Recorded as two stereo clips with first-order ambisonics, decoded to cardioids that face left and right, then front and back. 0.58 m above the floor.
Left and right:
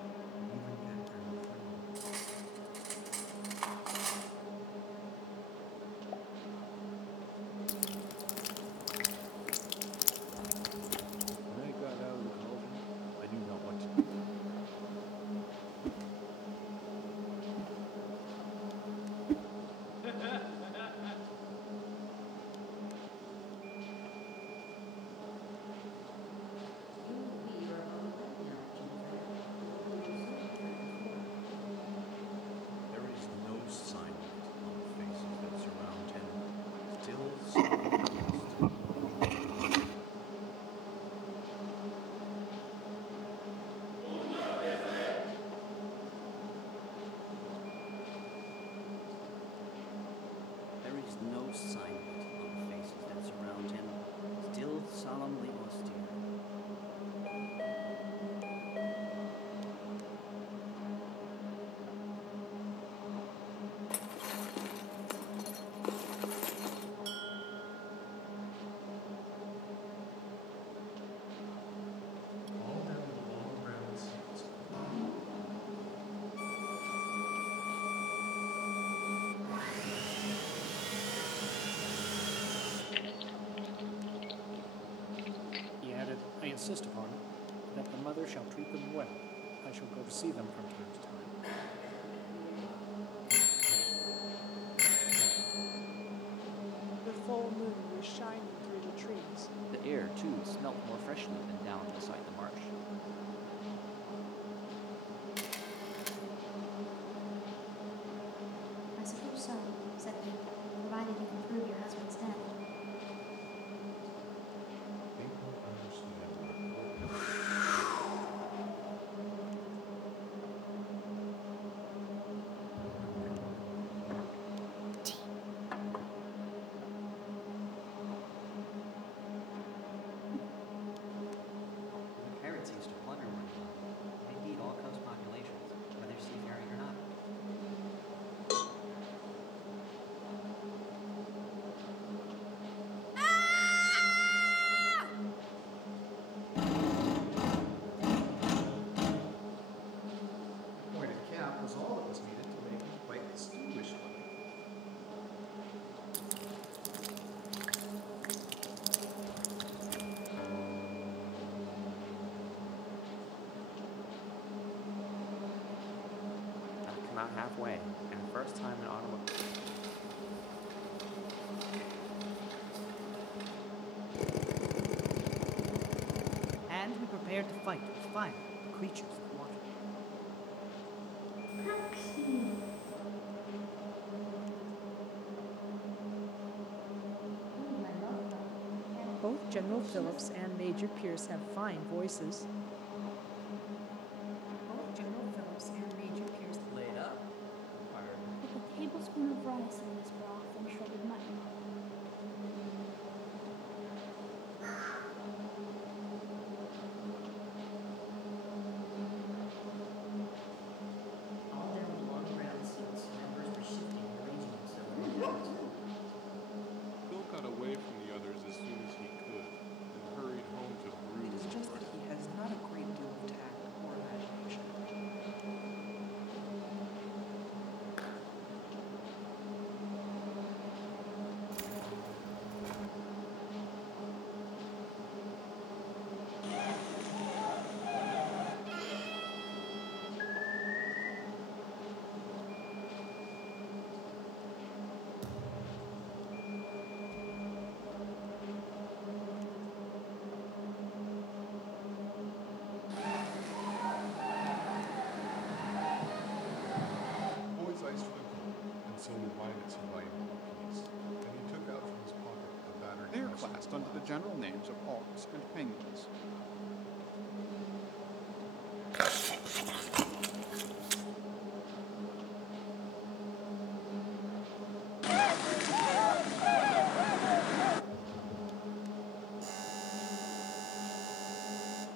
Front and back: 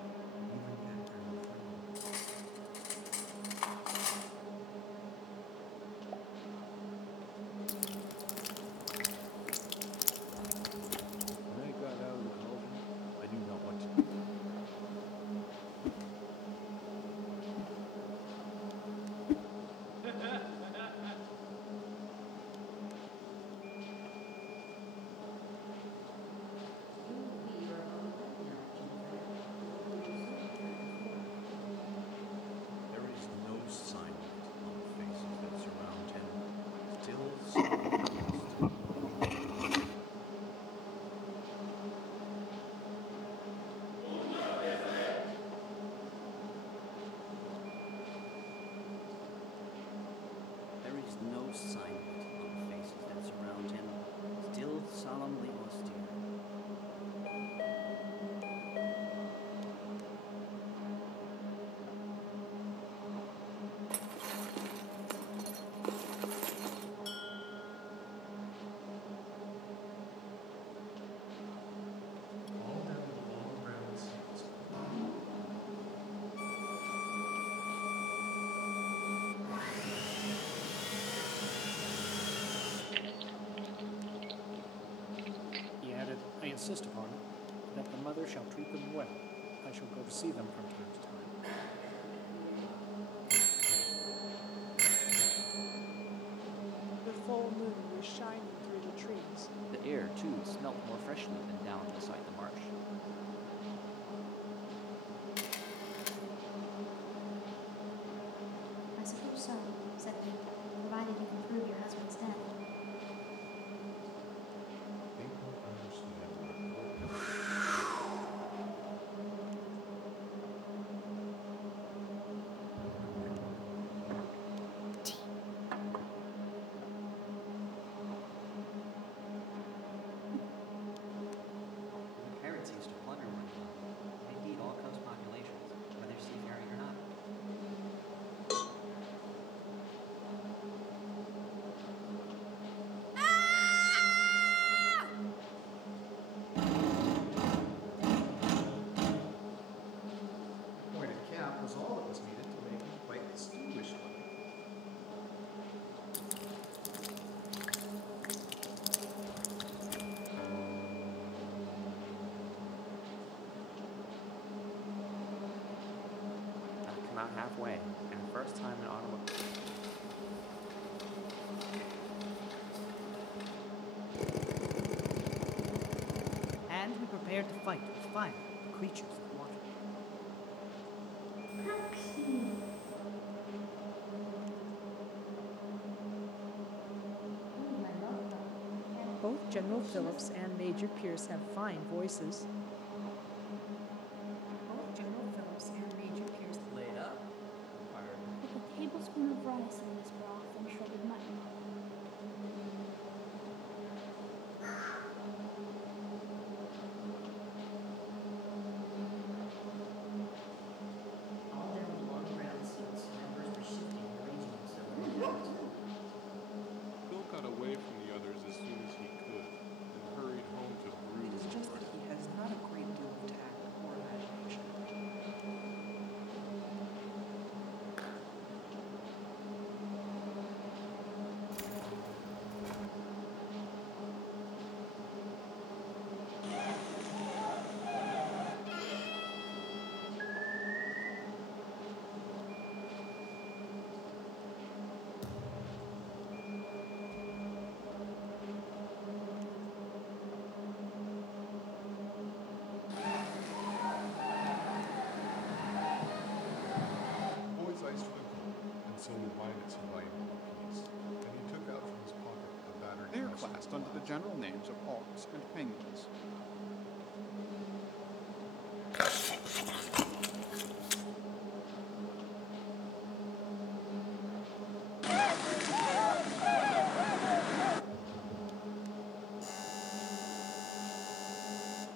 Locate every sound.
0.4 s a man speaking: 140° left, 6.5 m
1.9 s cutlery clinking: 20° right, 3 m
6.1 s a pop: 110° left, 1.1 m
7.7 s dripping: 65° left, 1.0 m
11.5 s a man speaking: 50° right, 0.8 m
14.0 s a whoosh: 30° right, 0.6 m
20.0 s laughter: 135° left, 4 m
27.0 s a woman speaking: 100° left, 6 m
32.9 s a man speaking: 30° left, 3 m
37.5 s writing: 70° right, 0.8 m
44.0 s a shout: 5° right, 7 m
50.8 s a man speaking: 45° left, 1.4 m
57.2 s a chime: 10° left, 0.8 m
63.9 s dishes clattering: 140° left, 1.3 m
67.0 s a bell: 70° right, 1.7 m
72.6 s a man speaking: 130° left, 8 m
74.5 s dripping: 50° left, 6 m
76.4 s a violin: 45° left, 1.7 m
79.4 s sawing: 40° right, 8.5 m
82.9 s keys jangling: 140° left, 0.8 m
85.8 s a man speaking: 115° right, 1.3 m
91.4 s a bicycle bell: 130° left, 7.5 m
97.0 s a woman speaking: 30° left, 1.3 m
99.7 s a man speaking: 120° right, 0.8 m
105.4 s a camera shutter: 5° left, 2 m
109.0 s a woman speaking: 10° left, 4 m
115.2 s a man speaking: 70° right, 2.5 m
117.0 s a whoosh: 95° left, 0.8 m
122.8 s a drawer: 165° left, 0.9 m
125.0 s whispering: 70° right, 0.9 m
130.3 s a whoosh: straight behind, 1.1 m
132.2 s a man speaking: 140° left, 4 m
138.5 s a cowbell: 65° left, 1.4 m
143.2 s a scream: 170° right, 0.8 m
146.6 s a drill: 145° left, 3.5 m
150.8 s a man speaking: 40° right, 6.5 m
156.1 s dripping: 60° right, 1.1 m
160.4 s a guitar: 40° left, 2 m
166.9 s a man speaking: 110° left, 1.3 m
169.3 s a crack: 75° right, 5 m
174.2 s a drill: 60° left, 0.9 m
176.7 s a man speaking: 30° right, 0.6 m
181.5 s a child speaking: 60° left, 7.5 m
187.6 s a woman speaking: 15° right, 3.5 m
189.2 s a woman speaking: 80° right, 0.6 m
194.7 s a woman speaking: 155° left, 4 m
196.7 s a woman speaking: 85° left, 2.5 m
198.4 s a woman speaking: 155° right, 1.3 m
204.6 s a bird: 45° right, 9.5 m
211.5 s a man speaking: 80° left, 8 m
214.7 s a dog barking: 140° left, 3.5 m
217.1 s a man speaking: 5° right, 1.1 m
221.2 s a woman speaking: 145° left, 3.5 m
228.0 s a clap: 65° left, 5.5 m
231.5 s keys jangling: 100° right, 3 m
236.4 s a bird: 65° left, 3.5 m
238.7 s a violin: 25° right, 2.5 m
240.2 s an alarm: 100° left, 6 m
245.2 s a thud: 35° right, 6 m
247.1 s an explosion: 125° left, 5.5 m
252.9 s a bird: straight ahead, 7 m
257.5 s a man speaking: 35° right, 3 m
263.1 s a man speaking: 105° right, 0.6 m
268.9 s chewing: 45° right, 0.9 m
275.0 s a bird: 60° left, 0.6 m
277.9 s knocking: 125° left, 2.5 m
279.4 s a buzzer: 55° right, 3 m